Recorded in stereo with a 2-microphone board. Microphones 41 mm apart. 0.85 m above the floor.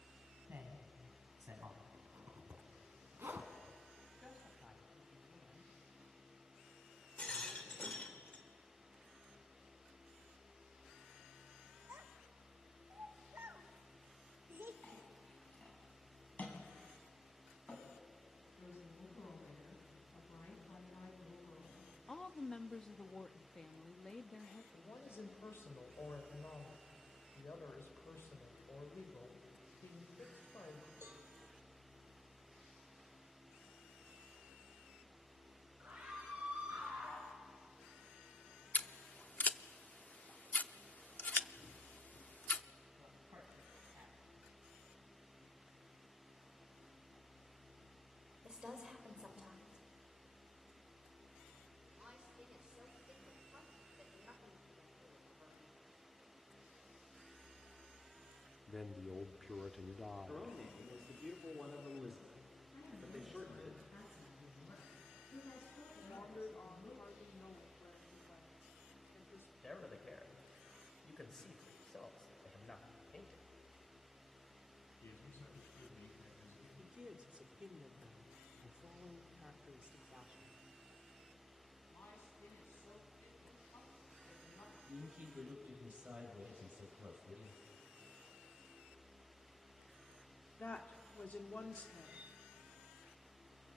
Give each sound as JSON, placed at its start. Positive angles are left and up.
{"t": 0.5, "sound": "a man speaking", "side_deg": -60, "distance_m": 5.0}
{"t": 1.9, "sound": "a zipper", "side_deg": -65, "distance_m": 2.5}
{"t": 4.2, "sound": "a man speaking", "side_deg": 0, "distance_m": 5.5}
{"t": 7.2, "sound": "a rattle", "side_deg": 30, "distance_m": 3.0}
{"t": 11.9, "sound": "a child speaking", "side_deg": -65, "distance_m": 2.0}
{"t": 14.8, "sound": "a clink", "side_deg": 30, "distance_m": 5.5}
{"t": 18.6, "sound": "a woman speaking", "side_deg": 75, "distance_m": 7.0}
{"t": 22.1, "sound": "a woman speaking", "side_deg": 15, "distance_m": 1.0}
{"t": 24.7, "sound": "a woman speaking", "side_deg": 75, "distance_m": 4.0}
{"t": 31.0, "sound": "a cowbell", "side_deg": -75, "distance_m": 3.5}
{"t": 35.8, "sound": "a scream", "side_deg": -40, "distance_m": 8.5}
{"t": 38.7, "sound": "scissors", "side_deg": 40, "distance_m": 0.6}
{"t": 43.0, "sound": "a man speaking", "side_deg": -80, "distance_m": 5.5}
{"t": 48.4, "sound": "a woman speaking", "side_deg": -20, "distance_m": 3.5}
{"t": 52.0, "sound": "a woman speaking", "side_deg": -25, "distance_m": 4.0}
{"t": 58.7, "sound": "a man speaking", "side_deg": 5, "distance_m": 1.5}
{"t": 60.3, "sound": "a man speaking", "side_deg": -10, "distance_m": 2.5}
{"t": 62.7, "sound": "a woman speaking", "side_deg": 70, "distance_m": 9.0}
{"t": 66.0, "sound": "a woman speaking", "side_deg": 70, "distance_m": 2.5}
{"t": 69.6, "sound": "a man speaking", "side_deg": 20, "distance_m": 3.0}
{"t": 75.0, "sound": "a man speaking", "side_deg": 65, "distance_m": 6.0}
{"t": 76.8, "sound": "a woman speaking", "side_deg": -25, "distance_m": 2.0}
{"t": 81.9, "sound": "a woman speaking", "side_deg": 60, "distance_m": 6.5}
{"t": 84.9, "sound": "a woman speaking", "side_deg": -45, "distance_m": 5.0}
{"t": 90.6, "sound": "a woman speaking", "side_deg": 45, "distance_m": 1.5}
{"t": 92.0, "sound": "cutlery clinking", "side_deg": -40, "distance_m": 3.0}